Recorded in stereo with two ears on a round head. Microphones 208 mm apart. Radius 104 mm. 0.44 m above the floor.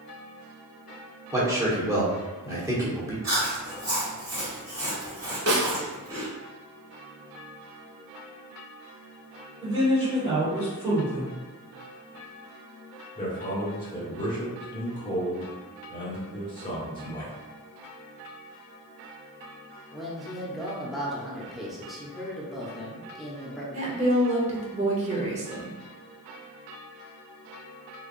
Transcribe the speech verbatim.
Quite sure he will, and I think it will be... The village without was full of them. Their fathers had worshipped in cold, and their sons might. When he had gone about a hundred paces, he heard above him in a... Aunt Bill looked at the boy curiously.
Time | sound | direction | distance
1.3 | a man speaking | 15° right (ahead or behind) | 1.0 m
3.2 | chewing | 15° right (ahead or behind) | 2.0 m
5.5 | a snare drum | 60° right (ahead or behind) | 1.8 m
9.6 | a woman speaking | 15° right (ahead or behind) | 1.6 m
13.2 | a man speaking | 20° left (ahead or behind) | 1.3 m
19.9 | a man speaking | centre (ahead or behind) | 0.7 m
23.7 | a woman speaking | 30° right (ahead or behind) | 1.1 m